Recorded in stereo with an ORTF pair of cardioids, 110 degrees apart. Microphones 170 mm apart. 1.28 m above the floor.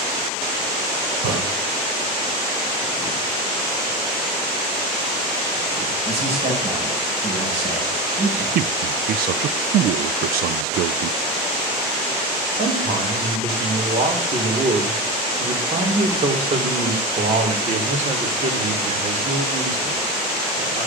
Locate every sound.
1.2 s a crack: 65° right, 6 m
6.0 s a man speaking: 40° right, 10 m
8.6 s a man speaking: 65° right, 0.6 m
12.5 s a man speaking: 35° right, 4.5 m
17.7 s a man speaking: 45° right, 3.5 m